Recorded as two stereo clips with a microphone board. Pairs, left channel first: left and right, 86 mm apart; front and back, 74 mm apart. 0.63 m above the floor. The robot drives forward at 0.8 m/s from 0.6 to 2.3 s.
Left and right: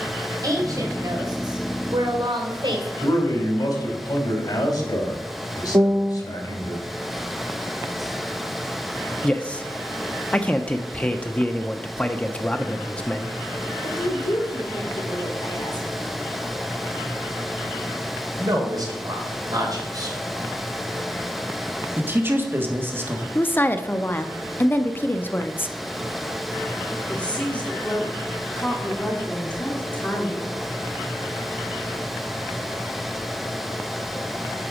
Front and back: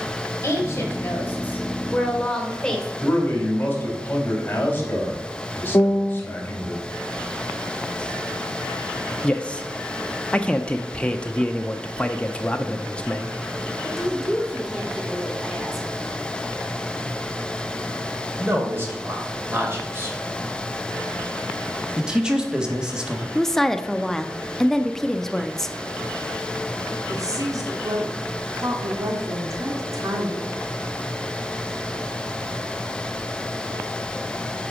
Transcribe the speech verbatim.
Ancient ghosts were a long face. Surely you must have plundered Asgard, he said, smacking it. Yes. I can't take pay to lead anyone to fight against Robin Hood and his men. No, it isn't wrong. Not yours. The teacher's business is to... He was silent for a while, and then repeated his words. It seems that we're talking about the entire time.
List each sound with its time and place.
0.4 s a woman speaking: 45° right, 2.5 m; by 2.9 s 80° right, 2.0 m
3.0 s a man speaking: 60° left, 2.5 m
5.7 s a piano: 55° right, 0.7 m
9.2 s a man speaking: 45° left, 0.5 m
13.8 s a woman speaking: 95° left, 1.9 m
18.4 s a man speaking: 125° right, 3 m
22.0 s a man speaking: 110° right, 1.3 m
23.4 s a woman speaking: 75° left, 0.5 m
27.1 s a woman speaking: 160° left, 1.5 m